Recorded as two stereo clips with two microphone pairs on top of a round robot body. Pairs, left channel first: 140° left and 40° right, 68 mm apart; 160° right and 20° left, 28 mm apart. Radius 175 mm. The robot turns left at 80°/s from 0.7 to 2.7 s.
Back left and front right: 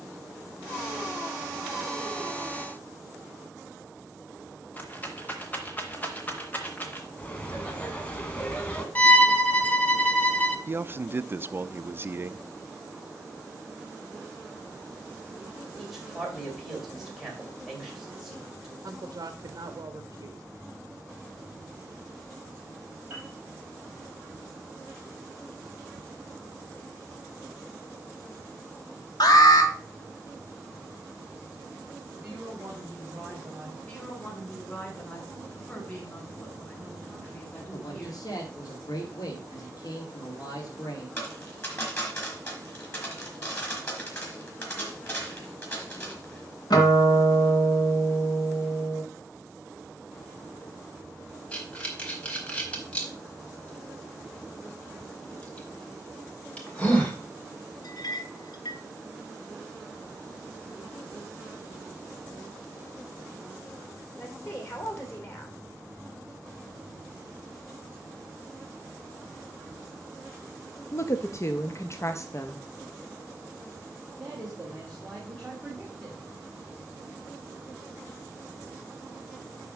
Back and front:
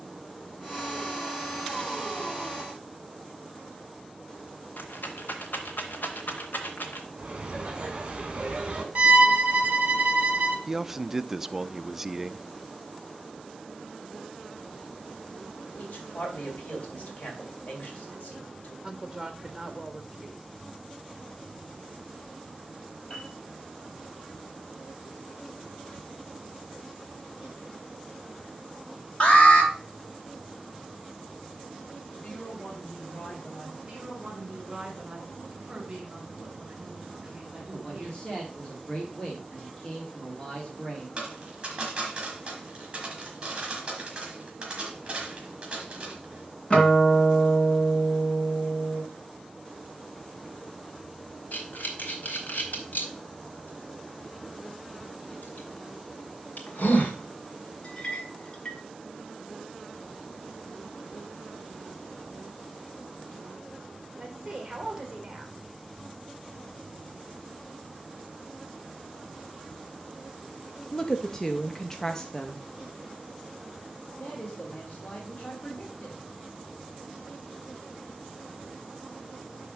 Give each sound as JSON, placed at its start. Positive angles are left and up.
{"t": 4.8, "sound": "a rattle", "azimuth_deg": -155, "distance_m": 0.7}
{"t": 7.2, "sound": "laughter", "azimuth_deg": 75, "distance_m": 2.5}
{"t": 8.9, "sound": "a violin", "azimuth_deg": 65, "distance_m": 0.8}
{"t": 10.7, "sound": "a man speaking", "azimuth_deg": -40, "distance_m": 0.6}
{"t": 15.8, "sound": "a man speaking", "azimuth_deg": -130, "distance_m": 4.0}
{"t": 18.8, "sound": "a woman speaking", "azimuth_deg": -70, "distance_m": 1.1}
{"t": 23.1, "sound": "a piano", "azimuth_deg": -100, "distance_m": 5.5}
{"t": 29.2, "sound": "an alarm", "azimuth_deg": 150, "distance_m": 2.5}
{"t": 32.2, "sound": "a woman speaking", "azimuth_deg": -120, "distance_m": 3.5}
{"t": 33.8, "sound": "a woman speaking", "azimuth_deg": 80, "distance_m": 4.0}
{"t": 37.7, "sound": "a man speaking", "azimuth_deg": 120, "distance_m": 2.0}
{"t": 41.2, "sound": "a dropped coin", "azimuth_deg": 85, "distance_m": 3.0}
{"t": 46.7, "sound": "a guitar", "azimuth_deg": 140, "distance_m": 2.0}
{"t": 51.5, "sound": "breathing", "azimuth_deg": -150, "distance_m": 2.0}
{"t": 57.8, "sound": "a clink", "azimuth_deg": 145, "distance_m": 1.3}
{"t": 64.2, "sound": "a woman speaking", "azimuth_deg": 95, "distance_m": 3.0}
{"t": 70.9, "sound": "a woman speaking", "azimuth_deg": 135, "distance_m": 0.9}
{"t": 74.2, "sound": "a man speaking", "azimuth_deg": -130, "distance_m": 1.9}